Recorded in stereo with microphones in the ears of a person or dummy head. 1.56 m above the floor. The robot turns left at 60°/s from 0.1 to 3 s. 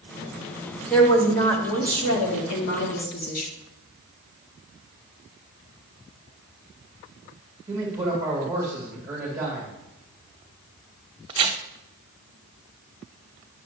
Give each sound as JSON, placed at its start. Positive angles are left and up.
{"t": 0.9, "sound": "a woman speaking", "azimuth_deg": 175, "distance_m": 1.8}
{"t": 7.7, "sound": "a man speaking", "side_deg": -15, "distance_m": 2.0}
{"t": 11.3, "sound": "tearing paper", "side_deg": -25, "distance_m": 0.8}